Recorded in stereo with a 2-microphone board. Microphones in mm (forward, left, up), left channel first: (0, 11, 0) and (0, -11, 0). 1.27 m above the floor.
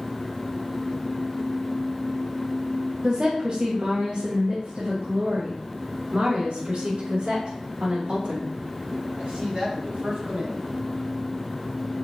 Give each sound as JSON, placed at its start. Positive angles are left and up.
{"t": 3.0, "sound": "a woman speaking", "side_deg": -45, "distance_m": 1.2}
{"t": 9.2, "sound": "a man speaking", "side_deg": -65, "distance_m": 5.0}